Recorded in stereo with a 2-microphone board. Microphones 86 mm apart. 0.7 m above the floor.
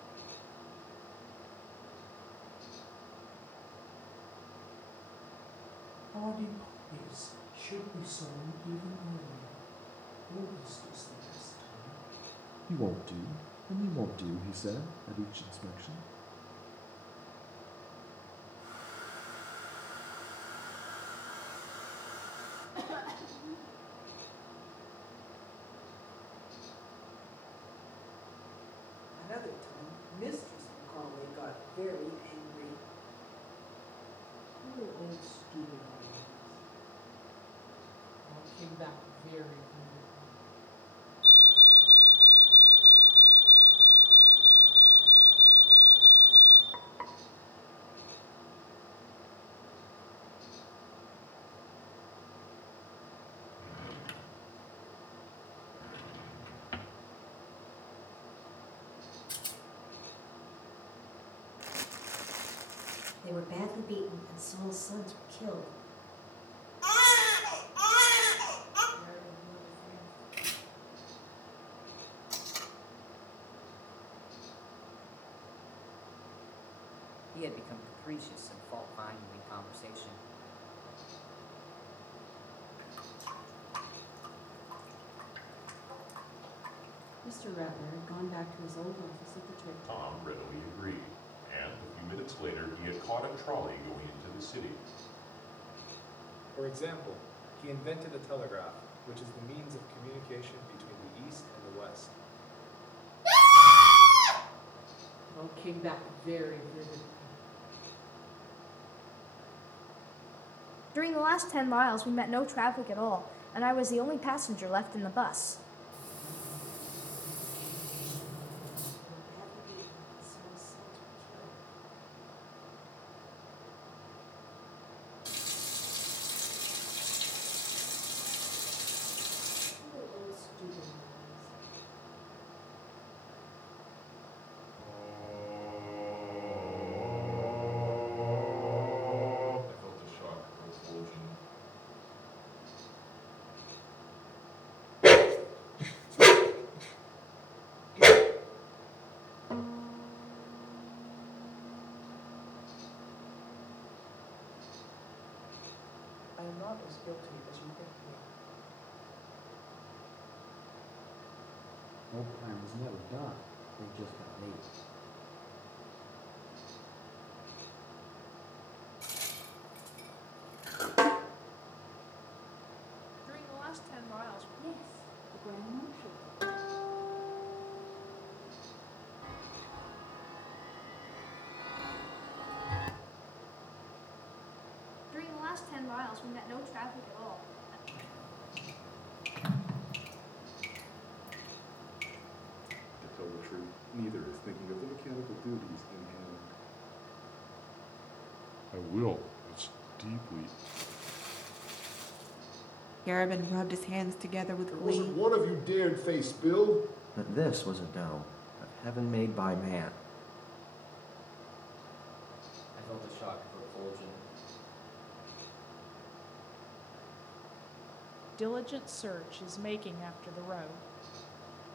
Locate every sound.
6.1 s a woman speaking: 55° right (ahead or behind), 3 m; by 12.0 s 45° right (ahead or behind), 7 m
12.7 s a man speaking: 30° right (ahead or behind), 0.6 m
18.6 s a hair dryer: 75° right (ahead or behind), 3.5 m
22.8 s a cough: 45° right (ahead or behind), 0.8 m
29.2 s a woman speaking: 25° left (ahead or behind), 3 m
34.6 s a woman speaking: centre (ahead or behind), 3 m
38.2 s a woman speaking: 70° right (ahead or behind), 4.5 m
41.2 s a fire alarm: 65° right (ahead or behind), 3.5 m
46.7 s frying: 15° right (ahead or behind), 0.9 m
53.5 s a drawer: 45° left (ahead or behind), 1.0 m
59.3 s a rattle: 65° left (ahead or behind), 1.1 m
61.6 s crumpling: 30° right (ahead or behind), 0.5 m
63.2 s a woman speaking: 35° right (ahead or behind), 6 m
66.8 s a baby crying: 50° left (ahead or behind), 2.5 m
69.0 s a woman speaking: 65° right (ahead or behind), 4.5 m
70.3 s chopping: 55° right (ahead or behind), 4 m
72.3 s tape being pulled: 40° right (ahead or behind), 2 m
77.3 s a man speaking: 30° left (ahead or behind), 1.1 m
82.8 s a running tap: 80° right, 1.3 m
87.2 s a woman speaking: 45° left (ahead or behind), 1.7 m
89.8 s a man speaking: 50° left (ahead or behind), 3 m
96.6 s a man speaking: 10° left (ahead or behind), 2 m
103.2 s a scream: 60° right (ahead or behind), 3 m
105.3 s a woman speaking: 20° right (ahead or behind), 1.3 m
111.0 s a woman speaking: 30° left (ahead or behind), 0.6 m
115.9 s frying: 85° right, 4.5 m
119.0 s a woman speaking: 75° right (ahead or behind), 4 m
125.2 s a running tap: 55° left (ahead or behind), 1.7 m
129.8 s a woman speaking: 45° right (ahead or behind), 5.5 m
134.8 s singing: 10° left (ahead or behind), 2 m
139.7 s a man speaking: 70° right (ahead or behind), 4.5 m
145.0 s a dog barking: 10° left (ahead or behind), 1.0 m
149.5 s a guitar: 50° right (ahead or behind), 1.7 m
156.4 s a woman speaking: 50° left (ahead or behind), 2.5 m
162.1 s a man speaking: 40° right (ahead or behind), 1.0 m
169.0 s a crack: 45° left (ahead or behind), 3 m
171.0 s a snare drum: 45° right (ahead or behind), 1.2 m
173.3 s a woman speaking: centre (ahead or behind), 1.2 m
174.6 s a woman speaking: 55° right (ahead or behind), 1.4 m
176.4 s a guitar: 60° left (ahead or behind), 1.7 m
179.2 s a chime: 70° right (ahead or behind), 0.8 m
185.1 s a woman speaking: 15° right (ahead or behind), 2.5 m
187.9 s dripping: 5° left (ahead or behind), 2.5 m
192.9 s a man speaking: 25° right (ahead or behind), 1.5 m
198.7 s a man speaking: 15° right (ahead or behind), 0.5 m
200.6 s crumpling: 10° right (ahead or behind), 2 m
203.1 s a woman speaking: 5° left (ahead or behind), 0.7 m
204.7 s a man speaking: 60° left (ahead or behind), 1.6 m
207.2 s a man speaking: 20° left (ahead or behind), 0.7 m
212.8 s a man speaking: 45° right (ahead or behind), 3.5 m
218.4 s a woman speaking: centre (ahead or behind), 0.5 m